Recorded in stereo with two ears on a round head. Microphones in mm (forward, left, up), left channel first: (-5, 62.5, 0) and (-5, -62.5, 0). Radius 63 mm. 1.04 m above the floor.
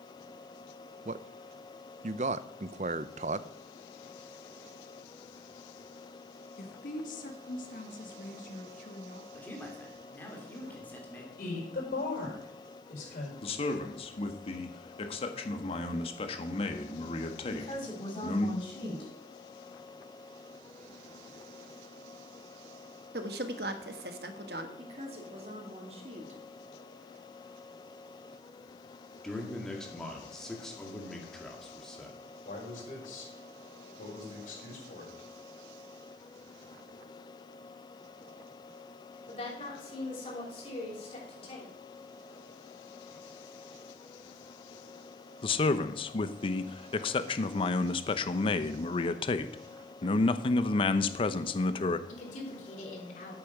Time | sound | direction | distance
1.1 | a man speaking | 50° right (ahead or behind) | 0.5 m
6.6 | a woman speaking | 65° left (ahead or behind) | 2.0 m
9.3 | a man speaking | 10° left (ahead or behind) | 3.5 m
11.4 | a woman speaking | 70° left (ahead or behind) | 5.5 m
13.4 | a man speaking | 40° left (ahead or behind) | 1.4 m
17.5 | a woman speaking | 40° left (ahead or behind) | 6.5 m
23.1 | a woman speaking | 85° right | 1.3 m
24.8 | a woman speaking | 45° right (ahead or behind) | 3 m
29.2 | a man speaking | 5° left (ahead or behind) | 2 m
32.4 | a man speaking | 65° left (ahead or behind) | 5 m
39.3 | a woman speaking | 40° left (ahead or behind) | 6 m
45.4 | a man speaking | 40° left (ahead or behind) | 0.8 m
52.1 | a woman speaking | 60° left (ahead or behind) | 3.5 m